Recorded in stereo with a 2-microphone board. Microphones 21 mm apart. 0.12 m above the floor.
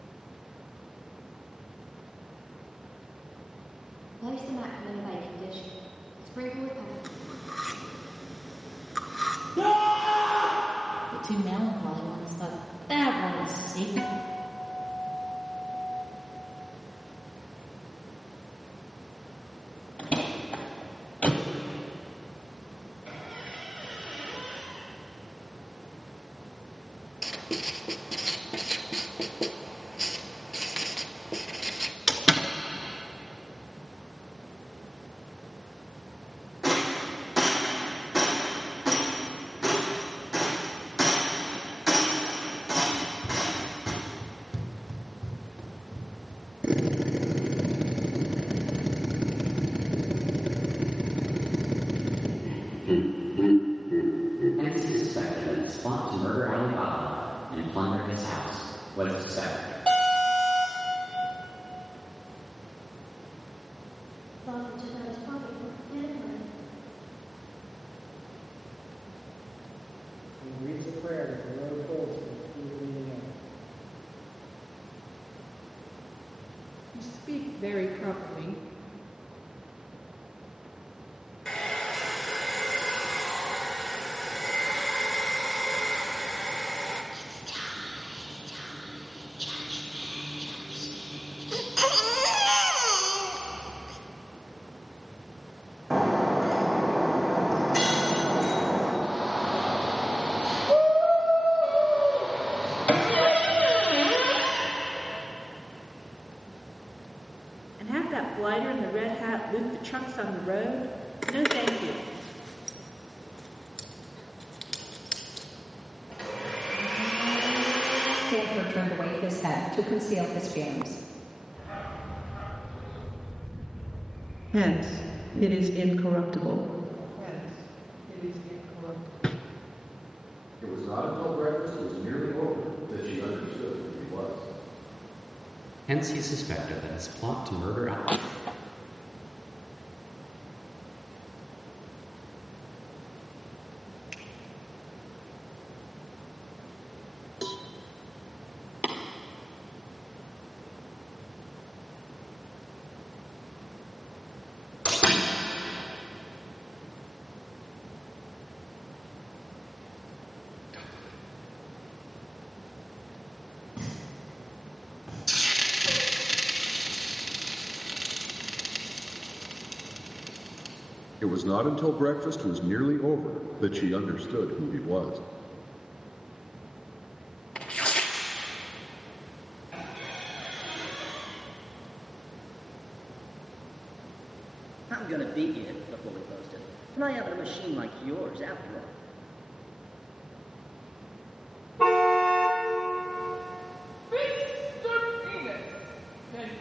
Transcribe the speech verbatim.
Place the mackerel in a baking dish. Sprinkle with pepper. The two melancholy ones thought that was secret. Nancy suspected that it's plot to murder Ali Baba and plunder his house. What is suspected? Baba took out his pocketbook and it went. He reads a prayer that the road holds for the leading up. You speak very properly. That blighter in the red hat loop the trucks on the road? No, thank you. Stanford turned away his head to conceal his fumes. Hence, it is incorruptible. Hence, it is incorruptible. It was not until breakfast was nearly over that she understood who he was. Hence he suspected that his plot to murder Ali. It was not until breakfast was nearly over that she understood who he was. I'm gonna beat you, the fully boasted. And I have a machine like yours, after all.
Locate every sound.
4.2 s a woman speaking: 50° right (ahead or behind), 4.5 m
7.0 s cutlery clinking: 15° left (ahead or behind), 0.8 m
9.6 s a scream: 20° left (ahead or behind), 3.5 m
11.1 s a woman speaking: 40° left (ahead or behind), 2.5 m
14.0 s a guitar: 45° left (ahead or behind), 1.5 m
20.0 s a door slam: 65° left (ahead or behind), 2 m
23.1 s a squeak: 40° right (ahead or behind), 5.5 m
27.2 s writing: 25° right (ahead or behind), 0.6 m
32.1 s a door slam: 25° right (ahead or behind), 0.9 m
36.6 s a rattle: 15° right (ahead or behind), 3 m
42.9 s running footsteps: 75° left (ahead or behind), 2.5 m; by 46.4 s 35° right (ahead or behind), 4 m
46.6 s a drill: 35° right (ahead or behind), 1.6 m
52.4 s laughter: 45° left (ahead or behind), 2.5 m
54.6 s a man speaking: 35° right (ahead or behind), 3.5 m
59.9 s an alarm: 45° left (ahead or behind), 4.5 m
64.5 s a woman speaking: 15° right (ahead or behind), 6 m
70.4 s a man speaking: 45° left (ahead or behind), 3 m
76.9 s a woman speaking: 25° left (ahead or behind), 2.5 m
81.5 s a hair dryer: 30° left (ahead or behind), 1.8 m
87.1 s whispering: 15° right (ahead or behind), 1.2 m
91.5 s a baby crying: 5° right (ahead or behind), 0.9 m
95.9 s breaking glass: 5° right (ahead or behind), 4.5 m
99.0 s a shout: 30° right (ahead or behind), 4.5 m
102.9 s a squeak: 60° left (ahead or behind), 1.7 m
107.8 s a woman speaking: 25° right (ahead or behind), 1.5 m
111.2 s a zipper: 35° left (ahead or behind), 0.9 m
116.1 s a blender: 30° left (ahead or behind), 6.5 m
118.3 s a woman speaking: 5° left (ahead or behind), 2.5 m
121.6 s a dog barking: 50° left (ahead or behind), 6.5 m
124.5 s a woman speaking: 35° right (ahead or behind), 1.7 m
127.2 s a woman speaking: 50° right (ahead or behind), 4 m
129.2 s a whoosh: 30° left (ahead or behind), 0.6 m
130.6 s a man speaking: 25° right (ahead or behind), 5.5 m
135.9 s a man speaking: 10° right (ahead or behind), 2 m
138.1 s crushing: 80° left, 0.6 m
144.1 s a finger snap: 40° right (ahead or behind), 1.5 m
147.4 s a cowbell: 30° right (ahead or behind), 0.8 m
148.8 s tapping: 65° right (ahead or behind), 1.4 m
154.8 s a door slam: 50° left (ahead or behind), 4.5 m
160.7 s whispering: 50° left (ahead or behind), 2.5 m
163.8 s a pop: 30° right (ahead or behind), 6 m
165.3 s frying: 10° left (ahead or behind), 1.5 m
171.2 s a man speaking: 5° right (ahead or behind), 1.1 m
177.6 s tearing paper: 60° left (ahead or behind), 1.4 m
179.7 s a squeak: 55° left (ahead or behind), 6.5 m
184.9 s a man speaking: 40° right (ahead or behind), 1.4 m
191.8 s a car horn: 10° left (ahead or behind), 6 m
194.1 s a shout: 35° left (ahead or behind), 4 m